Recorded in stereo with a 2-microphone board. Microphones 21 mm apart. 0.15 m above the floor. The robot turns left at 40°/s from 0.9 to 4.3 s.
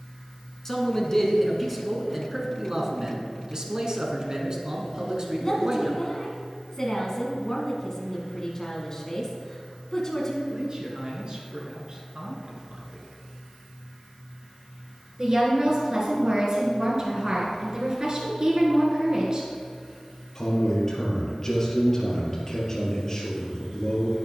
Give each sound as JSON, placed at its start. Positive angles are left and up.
{"t": 0.7, "sound": "a man speaking", "azimuth_deg": 35, "distance_m": 1.6}
{"t": 5.4, "sound": "a woman speaking", "side_deg": 20, "distance_m": 1.2}
{"t": 10.5, "sound": "a man speaking", "side_deg": -40, "distance_m": 2.0}
{"t": 15.2, "sound": "a woman speaking", "side_deg": -35, "distance_m": 2.5}
{"t": 20.4, "sound": "a man speaking", "side_deg": 20, "distance_m": 3.0}